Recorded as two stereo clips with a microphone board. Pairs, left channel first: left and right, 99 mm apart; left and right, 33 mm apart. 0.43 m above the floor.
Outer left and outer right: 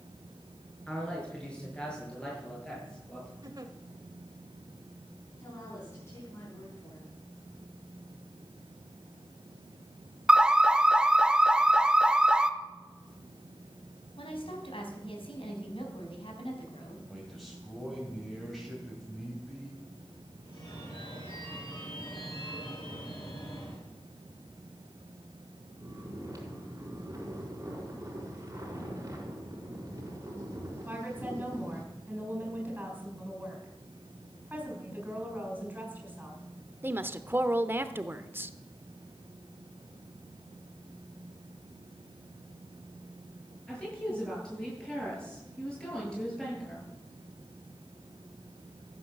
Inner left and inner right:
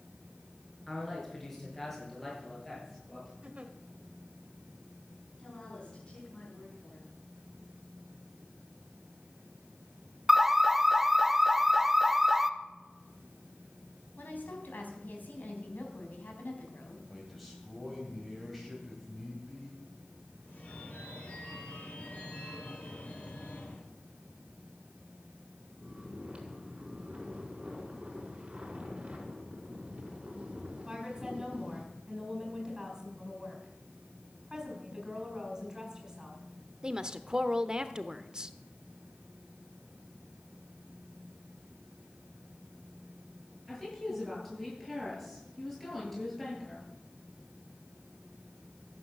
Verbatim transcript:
Our lights produced a thousand delightful effects. What? Tell Alice to take my word for it. When I stopped to ask if he had seen anything noteworthy happen at the Grove. Like destroying the airship if need be? Margaret said no more, and the woman went about some little work. Presently, the girl arose and dressed herself. They must have quarreled afterwards. I think he was about to leave Paris. He was going to his banker.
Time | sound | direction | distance
0.9 | a man speaking | 10° left (ahead or behind) | 5.5 m
3.4 | a giggle | 40° right (ahead or behind) | 1.2 m
5.4 | a woman speaking | 30° left (ahead or behind) | 5 m
10.3 | an alarm | 10° right (ahead or behind) | 0.7 m
14.2 | a woman speaking | 70° left (ahead or behind) | 4 m
17.1 | a man speaking | 5° left (ahead or behind) | 3 m
20.4 | a phone ringing | 55° left (ahead or behind) | 5.5 m
25.8 | snoring | 35° right (ahead or behind) | 4 m
30.8 | a woman speaking | 15° right (ahead or behind) | 5 m
36.8 | a woman speaking | 20° right (ahead or behind) | 0.9 m
43.7 | a woman speaking | 10° left (ahead or behind) | 9 m